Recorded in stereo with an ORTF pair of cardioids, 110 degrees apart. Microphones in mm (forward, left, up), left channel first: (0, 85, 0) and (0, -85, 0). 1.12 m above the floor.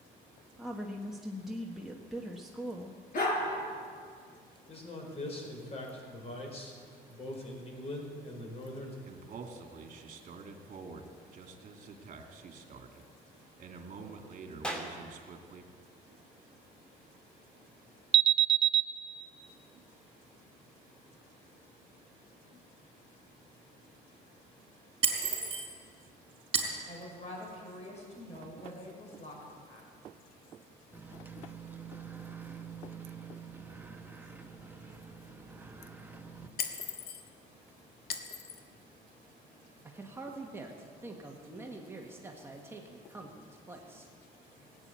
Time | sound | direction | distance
0.6 | a woman speaking | straight ahead | 1.2 m
3.1 | a dog barking | 50° left | 7.5 m
4.7 | a man speaking | 35° left | 4.5 m
9.1 | a man speaking | 50° right | 2.5 m
14.6 | a clap | 5° left | 2.5 m
18.1 | an alarm | 35° right | 0.7 m
25.0 | breaking glass | 35° right | 4.5 m
26.9 | a woman speaking | 40° left | 6 m
30.9 | a microwave | 10° right | 1.0 m
36.6 | breaking glass | 70° left | 1.3 m
39.9 | a man speaking | 15° right | 1.7 m